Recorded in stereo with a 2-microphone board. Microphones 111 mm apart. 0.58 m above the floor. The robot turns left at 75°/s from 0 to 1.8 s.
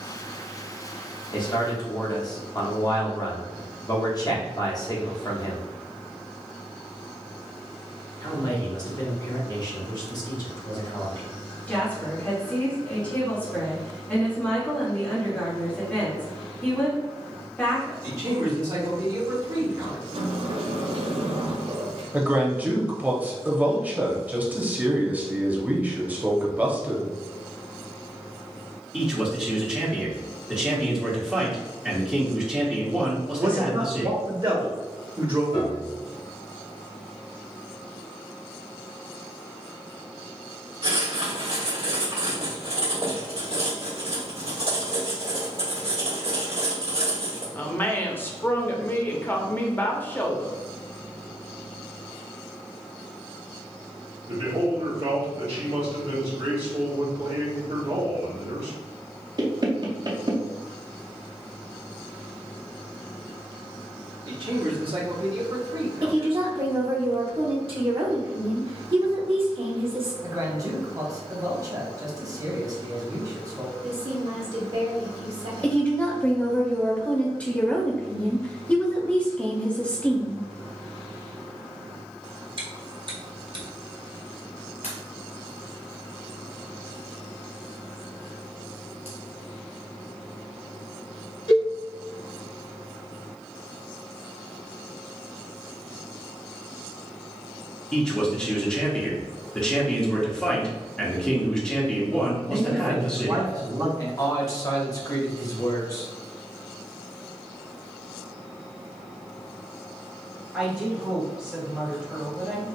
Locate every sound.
1.3 s a man speaking: 90° left, 1.0 m; by 5.6 s 55° left, 1.0 m
8.2 s a man speaking: 40° left (ahead or behind), 1.4 m
11.7 s a woman speaking: 10° left (ahead or behind), 1.7 m
18.0 s a man speaking: 30° right (ahead or behind), 1.9 m
20.1 s a sliding door: 60° right (ahead or behind), 0.7 m
22.1 s a man speaking: 15° right (ahead or behind), 0.7 m
28.9 s a man speaking: 10° right (ahead or behind), 1.2 m
33.4 s a man speaking: 50° right (ahead or behind), 1.1 m
35.5 s a piano: 75° left (ahead or behind), 1.4 m
40.8 s writing: 60° right (ahead or behind), 1.2 m
47.5 s a woman speaking: 15° left (ahead or behind), 0.6 m
54.3 s a man speaking: 45° right (ahead or behind), 0.9 m
59.4 s knocking: 40° right (ahead or behind), 0.7 m
64.2 s a man speaking: 50° right (ahead or behind), 1.2 m
66.0 s a woman speaking: 55° right (ahead or behind), 1.3 m
70.2 s a man speaking: 30° right (ahead or behind), 1.0 m
73.8 s a woman speaking: 60° right (ahead or behind), 1.1 m
75.6 s a woman speaking: 10° left (ahead or behind), 0.6 m
82.6 s chewing: 45° right (ahead or behind), 0.9 m
84.8 s a pop: 80° left, 1.9 m
91.5 s a cowbell: 50° left (ahead or behind), 1.9 m
97.9 s a man speaking: 5° left (ahead or behind), 1.1 m
102.5 s a man speaking: 30° right (ahead or behind), 1.4 m
104.0 s a man speaking: 30° left (ahead or behind), 1.0 m
110.5 s a woman speaking: 10° right (ahead or behind), 1.6 m